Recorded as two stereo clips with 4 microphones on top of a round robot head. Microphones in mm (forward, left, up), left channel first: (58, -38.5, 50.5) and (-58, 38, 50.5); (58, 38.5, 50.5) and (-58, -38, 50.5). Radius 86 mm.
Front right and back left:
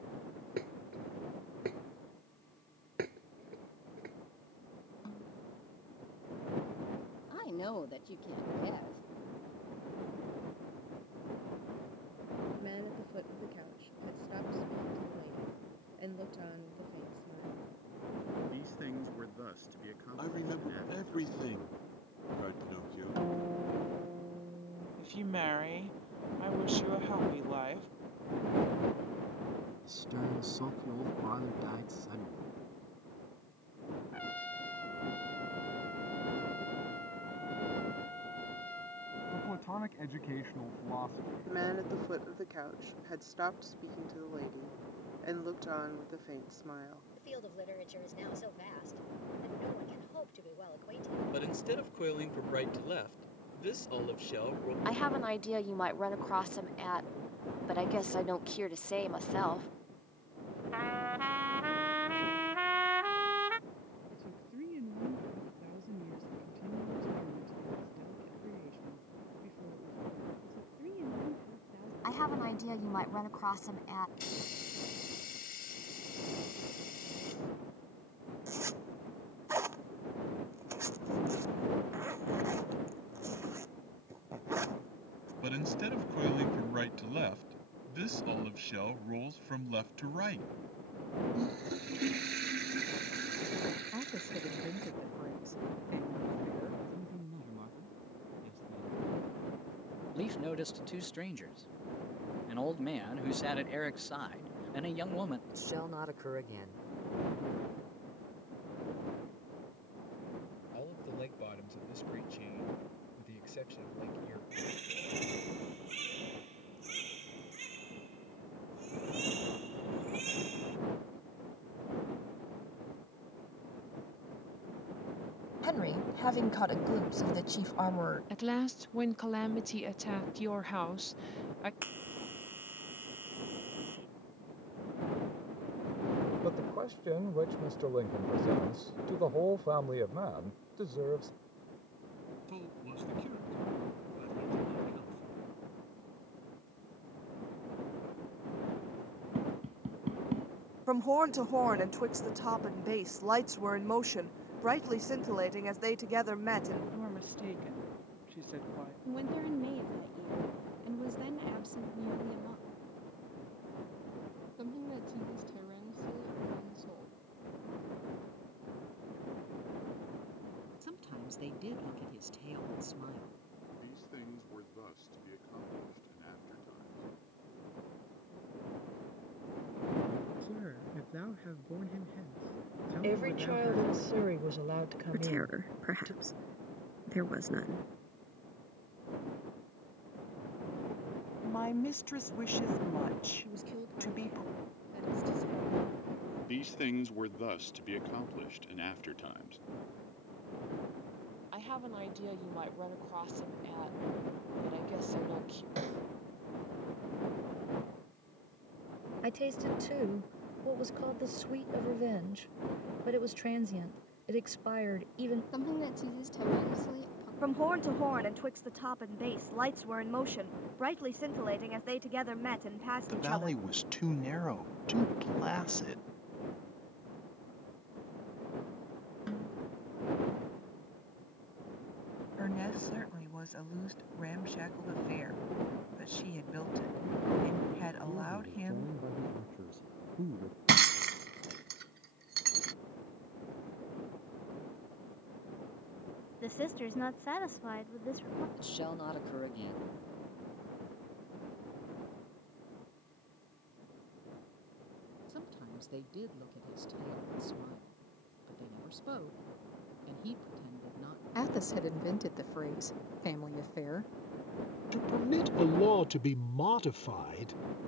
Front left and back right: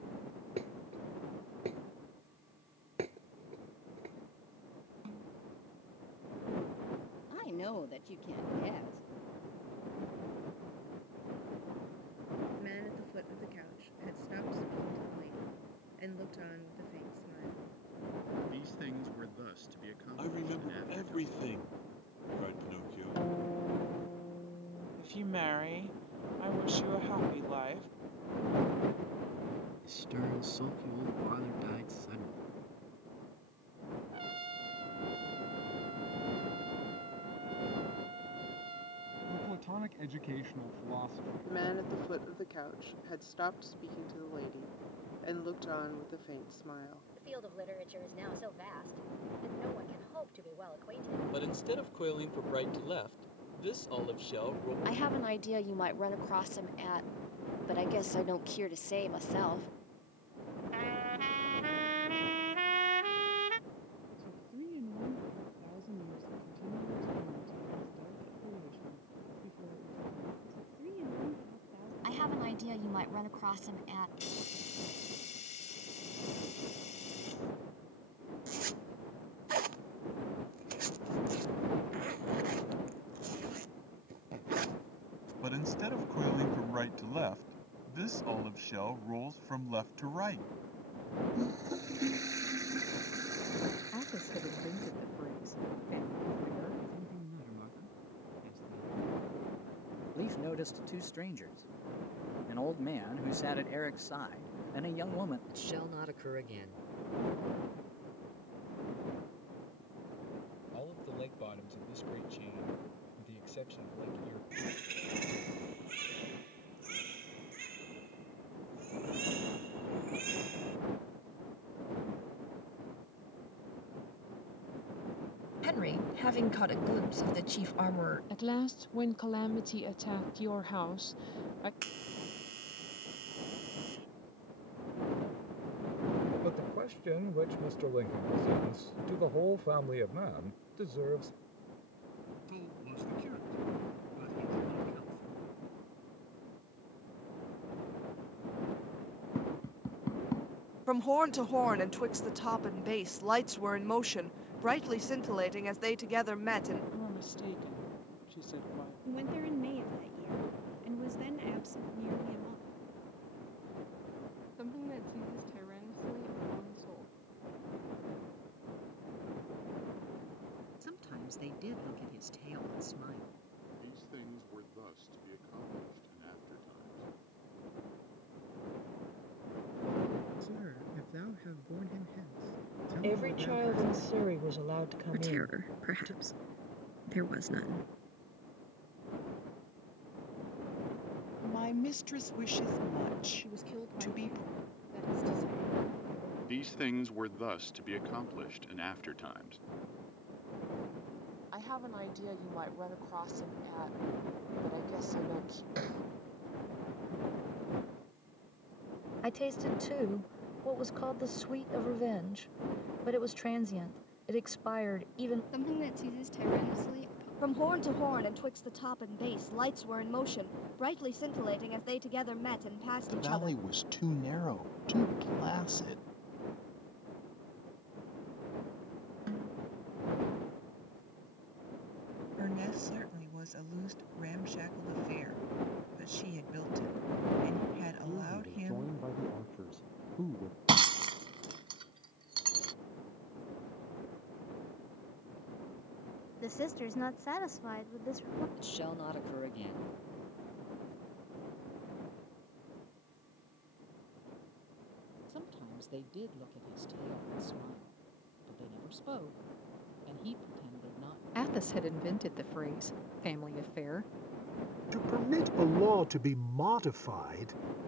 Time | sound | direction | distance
0.6 | dishes clattering | 165° left | ?
5.0 | a snare drum | 95° right | ?
7.3 | a woman speaking | 10° left | ?
12.6 | a woman speaking | 155° right | ?
18.5 | a man speaking | 140° right | ?
20.2 | a man speaking | 15° left | ?
23.1 | a guitar | 90° left | ?
25.0 | a woman speaking | straight behind | ?
29.8 | a man speaking | 145° right | ?
34.1 | a trumpet | 110° right | ?
39.3 | a man speaking | 110° right | ?
41.5 | a woman speaking | 85° left | ?
47.2 | a woman speaking | 65° right | ?
51.3 | a man speaking | 15° right | ?
54.9 | a woman speaking | 50° left | ?
60.7 | a trumpet | 140° right | ?
64.1 | a woman speaking | 160° left | ?
70.4 | a woman speaking | 170° left | ?
72.0 | a woman speaking | 105° right | ?
74.2 | a hiss | 10° right | ?
78.5 | a zipper | 140° right | ?
85.4 | a man speaking | 145° left | ?
91.3 | a toilet flushing | 145° left | ?
93.9 | a woman speaking | 90° left | ?
96.8 | a man speaking | 165° right | ?
100.2 | a man speaking | 50° left | ?
105.5 | a man speaking | 145° right | ?
110.7 | a man speaking | 10° right | ?
114.5 | a bird | 170° right | ?
125.6 | a woman speaking | 35° left | ?
128.3 | a woman speaking | 55° left | ?
131.8 | a bell | 135° right | ?
136.4 | a man speaking | 150° right | ?
142.5 | a man speaking | 165° right | ?
149.3 | tapping | 105° left | ?
150.9 | a woman speaking | 125° left | ?
156.9 | a woman speaking | 70° left | ?
159.1 | a woman speaking | 165° right | ?
164.6 | a woman speaking | 140° left | ?
170.8 | a woman speaking | 165° right | ?
173.8 | a man speaking | 90° right | ?
180.4 | a man speaking | 135° right | ?
183.0 | a woman speaking | 175° left | ?
185.1 | a woman speaking | 140° right | ?
191.4 | a woman speaking | 40° left | ?
193.4 | a woman speaking | 130° left | ?
196.5 | a man speaking | 45° right | ?
201.5 | a woman speaking | 160° left | ?
205.8 | hammering | 170° right | ?
209.2 | a woman speaking | 120° left | ?
215.5 | a woman speaking | 25° left | ?
217.4 | a woman speaking | 75° left | ?
223.1 | a man speaking | 45° left | ?
229.3 | a snare drum | 125° right | ?
232.4 | a woman speaking | 115° right | ?
238.1 | a man speaking | 130° left | ?
240.7 | breaking glass | 155° left | ?
246.4 | a woman speaking | 15° left | ?
248.6 | a man speaking | 10° left | ?
255.3 | a woman speaking | 165° left | ?
261.4 | a woman speaking | 35° right | ?
264.9 | a man speaking | 75° right | ?